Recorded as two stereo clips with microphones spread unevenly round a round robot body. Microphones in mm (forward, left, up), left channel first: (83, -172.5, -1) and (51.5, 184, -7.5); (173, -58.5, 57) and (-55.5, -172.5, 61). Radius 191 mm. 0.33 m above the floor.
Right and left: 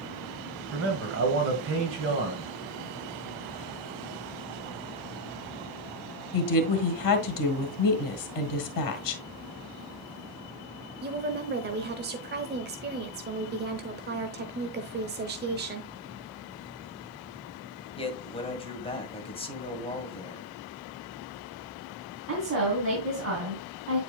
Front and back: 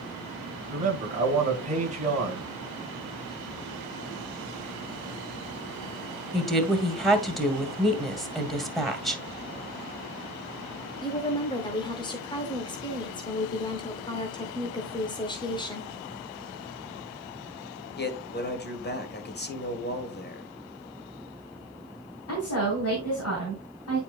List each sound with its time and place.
0.7 s a man speaking: 145° left, 1.8 m
6.3 s a woman speaking: 65° right, 2 m
11.0 s a woman speaking: 75° left, 0.9 m
18.0 s a man speaking: 15° right, 1.9 m
22.3 s a woman speaking: 45° left, 3 m